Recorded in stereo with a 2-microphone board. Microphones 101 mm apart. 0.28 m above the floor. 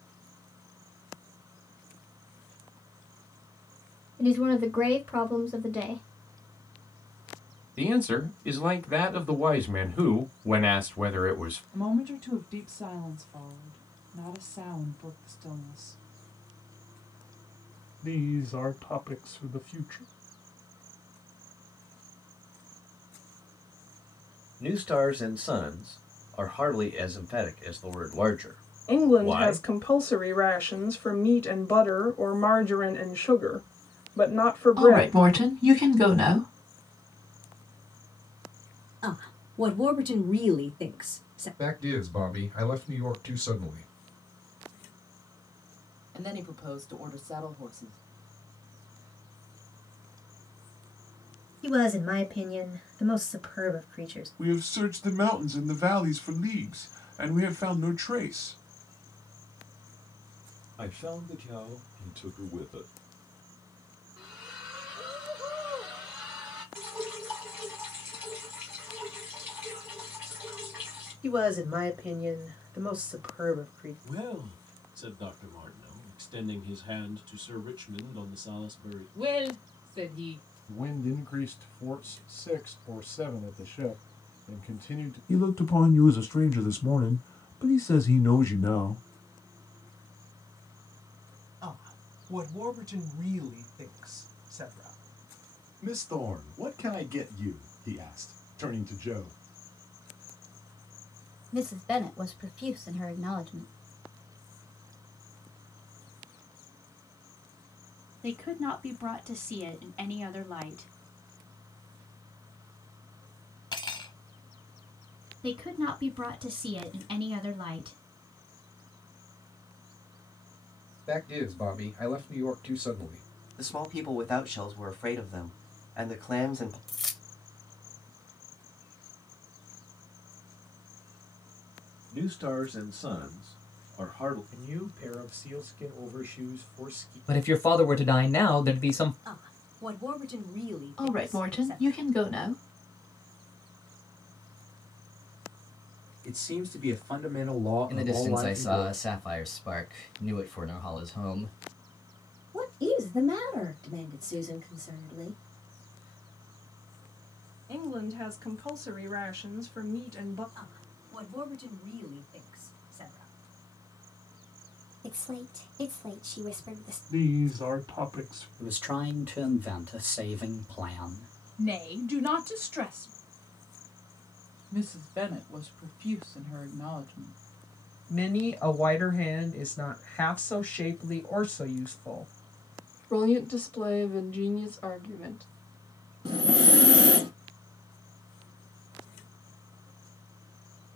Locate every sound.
4.2 s a woman speaking: 20° right (ahead or behind), 1.0 m
7.8 s a man speaking: 20° right (ahead or behind), 1.0 m
11.7 s a woman speaking: 30° right (ahead or behind), 1.6 m
18.0 s a woman speaking: 15° left (ahead or behind), 0.9 m
24.6 s a man speaking: 15° right (ahead or behind), 1.1 m
28.9 s a woman speaking: 15° left (ahead or behind), 0.9 m
34.8 s a woman speaking: 40° right (ahead or behind), 1.8 m
39.0 s a woman speaking: 50° right (ahead or behind), 1.7 m
41.6 s a man speaking: 40° right (ahead or behind), 1.9 m
46.1 s a woman speaking: 40° right (ahead or behind), 1.1 m
51.6 s a woman speaking: 5° right (ahead or behind), 1.5 m
54.4 s a man speaking: 30° right (ahead or behind), 1.5 m
60.8 s a man speaking: 15° right (ahead or behind), 1.0 m
64.2 s a splash: 40° right (ahead or behind), 1.6 m
66.8 s dripping: 20° right (ahead or behind), 2 m
71.2 s a woman speaking: 15° right (ahead or behind), 1.1 m
74.0 s a man speaking: 50° right (ahead or behind), 1.5 m
79.2 s a woman speaking: 45° right (ahead or behind), 1.8 m
80.7 s a man speaking: 20° left (ahead or behind), 0.9 m
85.3 s a man speaking: 30° left (ahead or behind), 1.0 m
91.6 s a woman speaking: 40° right (ahead or behind), 1.4 m
95.8 s a man speaking: 30° right (ahead or behind), 1.5 m
101.5 s a woman speaking: 5° right (ahead or behind), 1.0 m
108.2 s a woman speaking: 25° right (ahead or behind), 1.6 m
113.7 s cutlery clinking: 45° left (ahead or behind), 0.7 m
115.4 s a woman speaking: 60° right (ahead or behind), 2 m
121.1 s a man speaking: 15° right (ahead or behind), 1.3 m
123.6 s a man speaking: 10° right (ahead or behind), 1.6 m
126.9 s keys jangling: centre (ahead or behind), 0.6 m
132.1 s a man speaking: 40° right (ahead or behind), 1.3 m
134.5 s a man speaking: 20° right (ahead or behind), 1.1 m
137.3 s a man speaking: 25° left (ahead or behind), 1.0 m
139.2 s a woman speaking: 50° right (ahead or behind), 1.6 m
141.0 s a woman speaking: 10° left (ahead or behind), 1.3 m
146.2 s a man speaking: 40° right (ahead or behind), 2.0 m
147.9 s a man speaking: centre (ahead or behind), 1.3 m
152.5 s a woman speaking: 40° right (ahead or behind), 1.3 m
157.7 s a woman speaking: 35° right (ahead or behind), 1.5 m
160.6 s a woman speaking: 50° right (ahead or behind), 2 m
165.0 s a woman speaking: 45° right (ahead or behind), 1.8 m
167.1 s a woman speaking: 45° right (ahead or behind), 1.4 m
168.6 s a man speaking: 20° right (ahead or behind), 1.3 m
171.6 s a woman speaking: 25° right (ahead or behind), 1.5 m
174.7 s a woman speaking: 25° right (ahead or behind), 0.9 m
178.1 s a woman speaking: 15° left (ahead or behind), 1.0 m
183.1 s a woman speaking: 15° left (ahead or behind), 0.9 m
186.2 s breathing: 55° right (ahead or behind), 0.6 m